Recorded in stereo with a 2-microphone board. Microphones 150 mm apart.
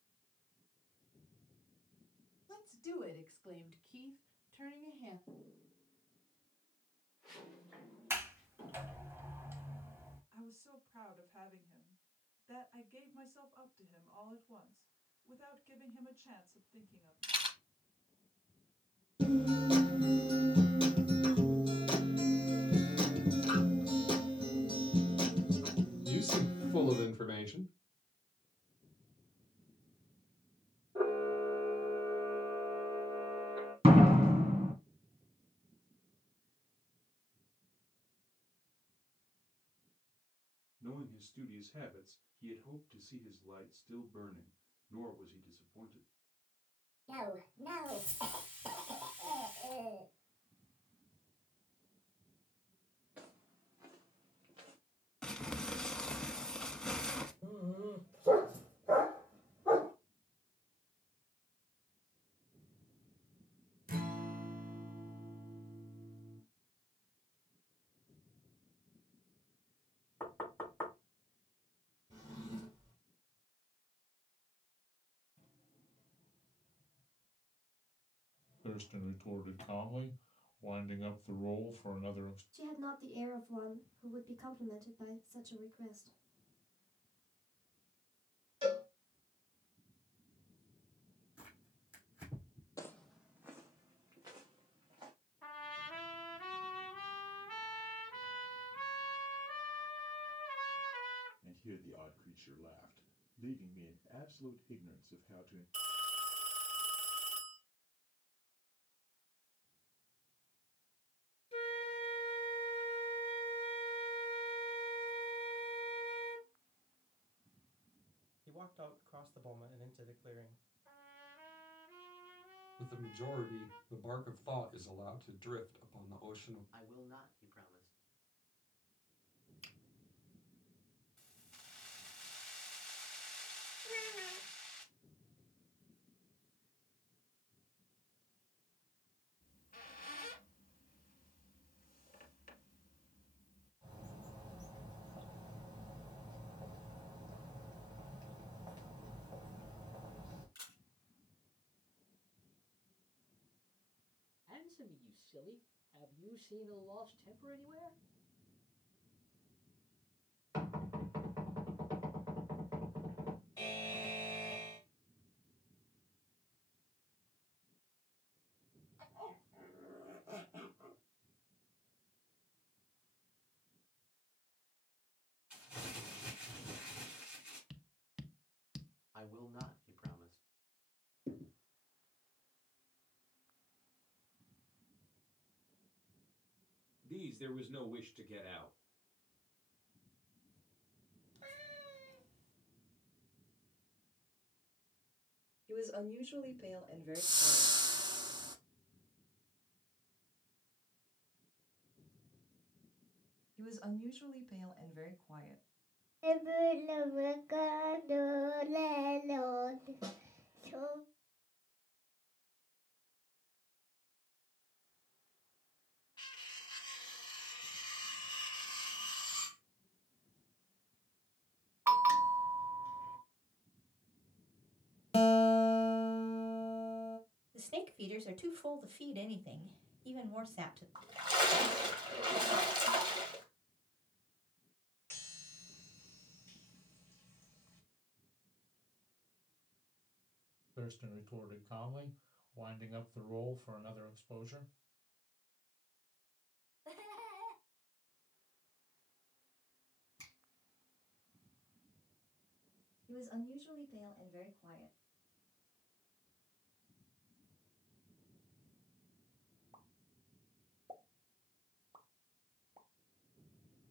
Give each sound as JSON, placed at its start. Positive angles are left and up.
{"t": 2.5, "sound": "a woman speaking", "side_deg": 30, "distance_m": 1.8}
{"t": 5.3, "sound": "footsteps", "side_deg": 10, "distance_m": 0.6}
{"t": 8.1, "sound": "a sliding door", "side_deg": -15, "distance_m": 1.0}
{"t": 10.3, "sound": "a woman speaking", "side_deg": -15, "distance_m": 3.5}
{"t": 17.2, "sound": "a rattle", "side_deg": -35, "distance_m": 1.0}
{"t": 19.2, "sound": "a guitar", "side_deg": -35, "distance_m": 2.5}
{"t": 26.1, "sound": "a man speaking", "side_deg": 25, "distance_m": 1.8}
{"t": 30.9, "sound": "a camera shutter", "side_deg": -30, "distance_m": 4.5}
{"t": 33.8, "sound": "a door slam", "side_deg": -40, "distance_m": 2.0}
{"t": 40.8, "sound": "a man speaking", "side_deg": -20, "distance_m": 2.5}
{"t": 47.1, "sound": "a cough", "side_deg": -10, "distance_m": 1.4}
{"t": 53.2, "sound": "footsteps", "side_deg": -10, "distance_m": 1.9}
{"t": 55.2, "sound": "crumpling", "side_deg": 5, "distance_m": 0.6}
{"t": 57.4, "sound": "a dog barking", "side_deg": -10, "distance_m": 4.5}
{"t": 63.9, "sound": "a guitar", "side_deg": -75, "distance_m": 0.8}
{"t": 70.2, "sound": "knocking", "side_deg": 10, "distance_m": 1.5}
{"t": 72.1, "sound": "a drawer", "side_deg": -20, "distance_m": 3.0}
{"t": 75.4, "sound": "a drawer", "side_deg": 50, "distance_m": 1.4}
{"t": 78.6, "sound": "a man speaking", "side_deg": 45, "distance_m": 1.2}
{"t": 82.5, "sound": "a woman speaking", "side_deg": -20, "distance_m": 2.5}
{"t": 88.6, "sound": "a cowbell", "side_deg": -35, "distance_m": 1.9}
{"t": 91.4, "sound": "tearing paper", "side_deg": -10, "distance_m": 3.0}
{"t": 92.8, "sound": "footsteps", "side_deg": 25, "distance_m": 0.6}
{"t": 95.4, "sound": "a trumpet", "side_deg": 5, "distance_m": 2.0}
{"t": 101.4, "sound": "a man speaking", "side_deg": -25, "distance_m": 3.5}
{"t": 105.7, "sound": "a phone ringing", "side_deg": -5, "distance_m": 4.5}
{"t": 111.5, "sound": "a flute", "side_deg": 40, "distance_m": 1.1}
{"t": 118.5, "sound": "a man speaking", "side_deg": -40, "distance_m": 1.2}
{"t": 120.8, "sound": "a trumpet", "side_deg": -15, "distance_m": 4.5}
{"t": 122.8, "sound": "a man speaking", "side_deg": 30, "distance_m": 1.5}
{"t": 126.7, "sound": "a man speaking", "side_deg": -15, "distance_m": 3.0}
{"t": 129.6, "sound": "a finger snap", "side_deg": 45, "distance_m": 2.0}
{"t": 131.2, "sound": "keys jangling", "side_deg": 5, "distance_m": 1.2}
{"t": 133.8, "sound": "a child speaking", "side_deg": 10, "distance_m": 0.5}
{"t": 139.4, "sound": "a squeak", "side_deg": 70, "distance_m": 1.0}
{"t": 143.8, "sound": "a bird", "side_deg": -30, "distance_m": 2.0}
{"t": 150.6, "sound": "a camera shutter", "side_deg": -25, "distance_m": 4.0}
{"t": 154.5, "sound": "a man speaking", "side_deg": -30, "distance_m": 3.0}
{"t": 160.5, "sound": "knocking", "side_deg": -25, "distance_m": 2.5}
{"t": 163.6, "sound": "a buzzer", "side_deg": 20, "distance_m": 2.0}
{"t": 169.0, "sound": "a zipper", "side_deg": -15, "distance_m": 1.9}
{"t": 175.5, "sound": "crumpling", "side_deg": -5, "distance_m": 3.5}
{"t": 177.7, "sound": "tapping", "side_deg": -5, "distance_m": 0.5}
{"t": 179.1, "sound": "a man speaking", "side_deg": -20, "distance_m": 3.0}
{"t": 181.3, "sound": "a thud", "side_deg": -50, "distance_m": 1.1}
{"t": 187.0, "sound": "a man speaking", "side_deg": -5, "distance_m": 3.0}
{"t": 191.3, "sound": "a cat meowing", "side_deg": -50, "distance_m": 0.8}
{"t": 195.7, "sound": "a woman speaking", "side_deg": -15, "distance_m": 4.0}
{"t": 197.2, "sound": "a whoosh", "side_deg": -30, "distance_m": 0.5}
{"t": 203.6, "sound": "a woman speaking", "side_deg": 5, "distance_m": 1.6}
{"t": 206.2, "sound": "singing", "side_deg": -20, "distance_m": 0.8}
{"t": 210.0, "sound": "a snare drum", "side_deg": -25, "distance_m": 1.1}
{"t": 216.2, "sound": "cutlery clinking", "side_deg": 30, "distance_m": 1.1}
{"t": 221.9, "sound": "a bell", "side_deg": -15, "distance_m": 1.0}
{"t": 225.1, "sound": "a guitar", "side_deg": 40, "distance_m": 0.8}
{"t": 227.5, "sound": "a woman speaking", "side_deg": -40, "distance_m": 1.2}
{"t": 230.9, "sound": "a splash", "side_deg": -30, "distance_m": 1.4}
{"t": 235.1, "sound": "a chime", "side_deg": 15, "distance_m": 1.3}
{"t": 240.8, "sound": "a man speaking", "side_deg": -25, "distance_m": 1.3}
{"t": 246.8, "sound": "laughter", "side_deg": -25, "distance_m": 1.3}
{"t": 250.2, "sound": "a finger snap", "side_deg": -25, "distance_m": 4.0}
{"t": 253.1, "sound": "a woman speaking", "side_deg": -20, "distance_m": 3.0}
{"t": 259.7, "sound": "a pop", "side_deg": -30, "distance_m": 0.8}